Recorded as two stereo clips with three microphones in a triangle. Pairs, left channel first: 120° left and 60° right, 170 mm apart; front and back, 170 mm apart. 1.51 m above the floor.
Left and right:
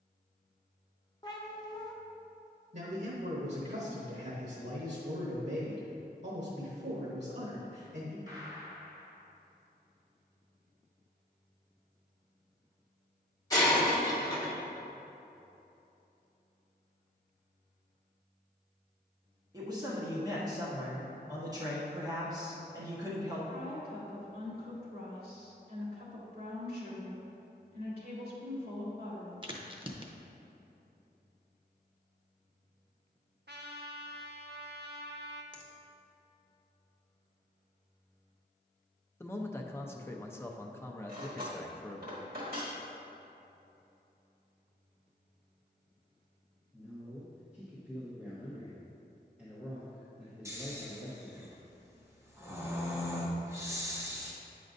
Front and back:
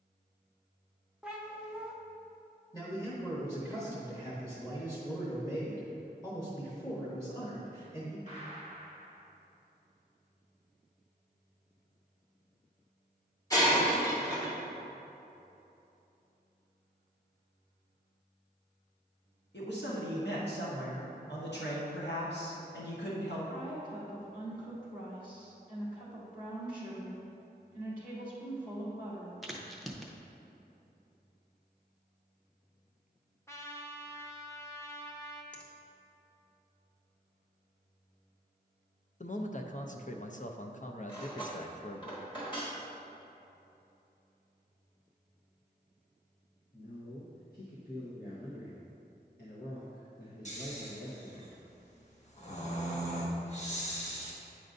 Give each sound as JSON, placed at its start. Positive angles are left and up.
{"t": 1.2, "sound": "a cat meowing", "azimuth_deg": 100, "distance_m": 0.7}
{"t": 2.7, "sound": "a man speaking", "azimuth_deg": -65, "distance_m": 1.0}
{"t": 8.3, "sound": "a gunshot", "azimuth_deg": -5, "distance_m": 1.6}
{"t": 13.5, "sound": "breaking glass", "azimuth_deg": 60, "distance_m": 1.4}
{"t": 19.5, "sound": "a man speaking", "azimuth_deg": 5, "distance_m": 1.2}
{"t": 23.5, "sound": "a woman speaking", "azimuth_deg": -35, "distance_m": 2.0}
{"t": 29.4, "sound": "a crack", "azimuth_deg": -90, "distance_m": 0.6}
{"t": 33.5, "sound": "a trumpet", "azimuth_deg": -70, "distance_m": 0.6}
{"t": 35.5, "sound": "a finger snap", "azimuth_deg": 85, "distance_m": 0.9}
{"t": 39.2, "sound": "a man speaking", "azimuth_deg": 45, "distance_m": 0.6}
{"t": 41.1, "sound": "cutlery clinking", "azimuth_deg": -60, "distance_m": 1.4}
{"t": 46.7, "sound": "a man speaking", "azimuth_deg": 20, "distance_m": 1.0}
{"t": 50.5, "sound": "snoring", "azimuth_deg": 5, "distance_m": 1.0}